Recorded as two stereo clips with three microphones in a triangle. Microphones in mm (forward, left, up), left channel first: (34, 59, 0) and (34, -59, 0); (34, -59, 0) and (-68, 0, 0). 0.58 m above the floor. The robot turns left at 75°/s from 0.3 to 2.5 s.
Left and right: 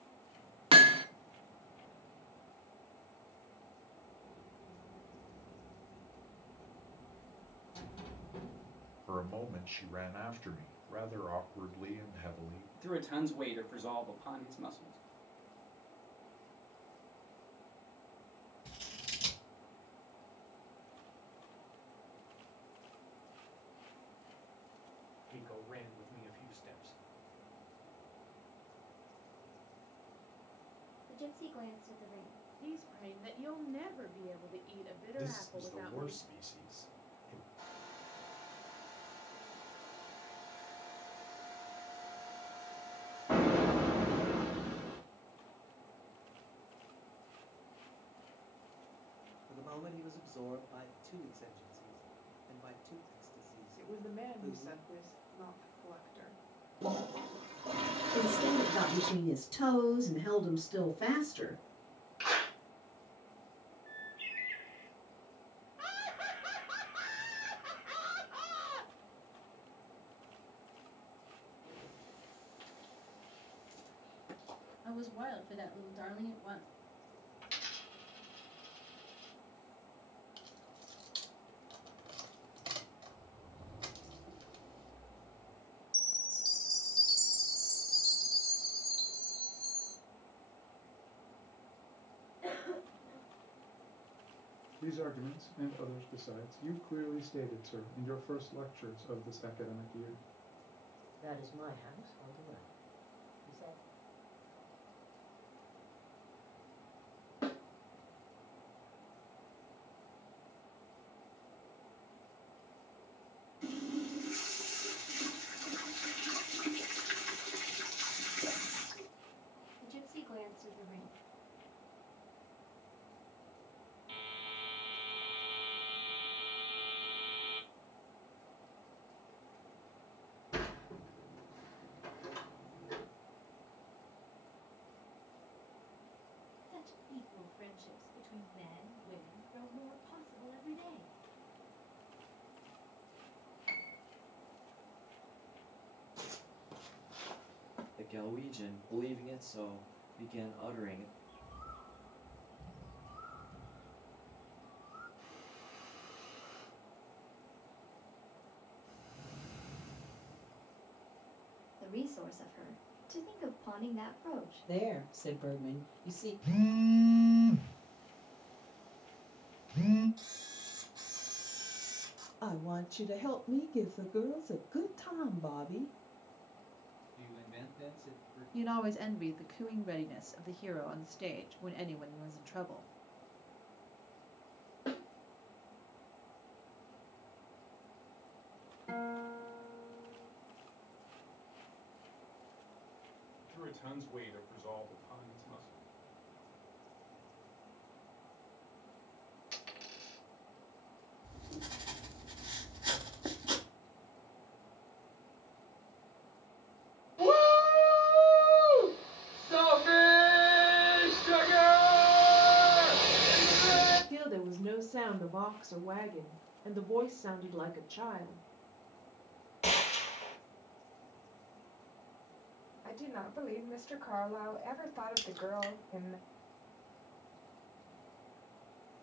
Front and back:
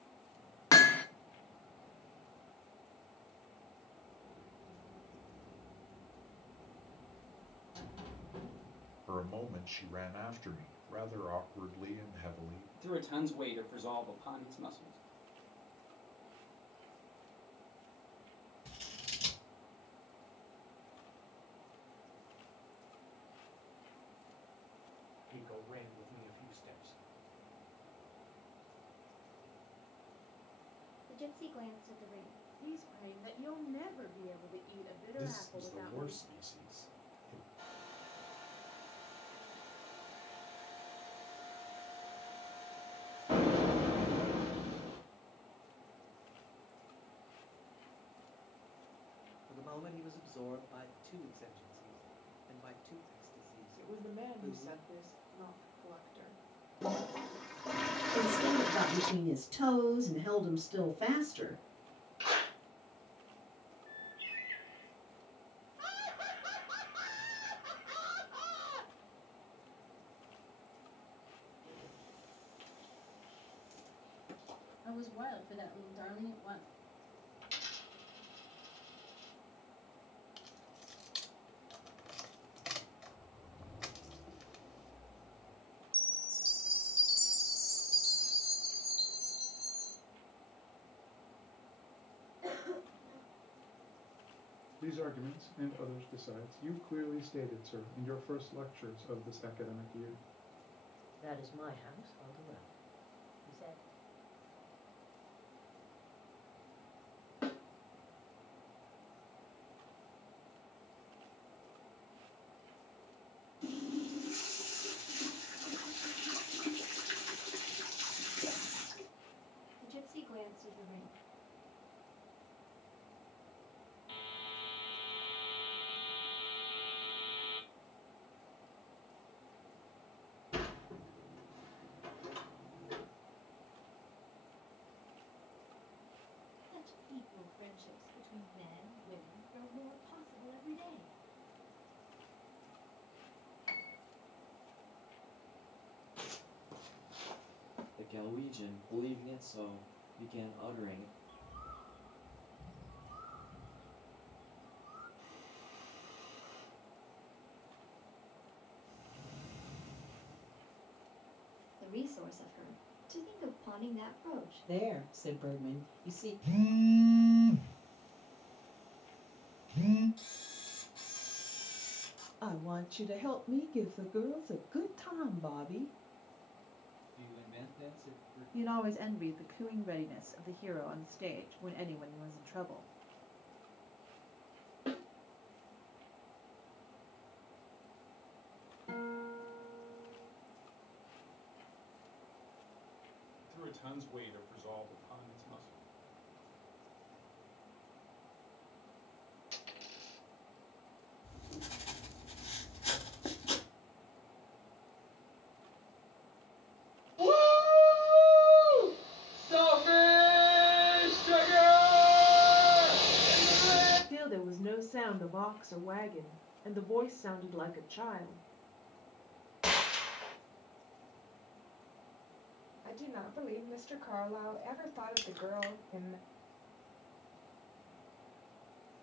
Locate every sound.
0.7 s hammering: 85° right, 0.5 m; by 1.1 s 110° right, 0.5 m
4.0 s a sliding door: 120° left, 1.7 m
9.1 s a man speaking: 155° right, 0.9 m
12.8 s a man speaking: straight behind, 2.5 m
18.6 s scissors: 130° left, 1.6 m
25.3 s a man speaking: 175° left, 1.7 m
31.1 s a woman speaking: 40° left, 1.1 m
32.6 s a woman speaking: 20° right, 0.7 m
35.2 s a man speaking: 170° left, 1.7 m
37.6 s a hair dryer: 140° left, 2.5 m
43.3 s an explosion: 160° left, 2 m
49.5 s a man speaking: 85° right, 0.8 m
53.8 s a woman speaking: 160° left, 1.6 m
56.8 s a toilet flushing: 120° right, 0.5 m
58.1 s a woman speaking: 135° left, 2 m
62.2 s a clap: straight behind, 2.5 m
63.9 s a bird: 25° left, 1.2 m
65.8 s laughter: 170° right, 1.3 m
71.6 s breathing: 140° left, 2.0 m
74.8 s a woman speaking: straight ahead, 1.4 m
77.4 s a dropped coin: 170° left, 2 m
80.4 s keys jangling: 125° right, 0.7 m
85.9 s a chime: 130° left, 1.5 m
92.4 s a cough: 145° left, 0.6 m
94.8 s a man speaking: 80° left, 1.0 m
101.2 s a woman speaking: 115° right, 1.0 m
107.4 s a snare drum: 40° left, 1.7 m
113.6 s a running tap: 175° left, 1.8 m
119.8 s a woman speaking: 145° left, 3 m
124.1 s a buzzer: 65° right, 0.6 m
130.5 s a sliding door: 145° left, 1.8 m
136.7 s a woman speaking: 135° left, 2 m
143.7 s a piano: 75° right, 0.5 m
146.2 s footsteps: 100° right, 0.6 m; by 147.9 s 155° left, 1.4 m
148.0 s a man speaking: 175° right, 2.5 m
151.2 s a bird: 165° left, 1.9 m
155.2 s breathing: 175° left, 1.6 m
161.8 s a woman speaking: 160° left, 2.5 m
164.7 s a woman speaking: 145° left, 2 m
166.4 s a phone buzzing: 170° left, 0.5 m
170.2 s a camera shutter: 50° right, 0.5 m
172.4 s a woman speaking: 85° left, 0.8 m
177.2 s a man speaking: 175° right, 1.7 m
178.5 s a woman speaking: straight behind, 0.6 m
184.9 s a snare drum: 140° left, 1.8 m
188.9 s a guitar: 160° left, 2.0 m
193.4 s a man speaking: 160° left, 2.5 m
199.5 s a dropped coin: 175° left, 2.5 m
201.2 s writing: 50° right, 0.7 m
207.2 s a shout: 165° left, 2.5 m
214.1 s a woman speaking: 85° right, 0.7 m
219.6 s a gunshot: 65° left, 0.7 m
222.8 s a woman speaking: 160° left, 2.5 m
225.2 s a crack: 140° right, 0.5 m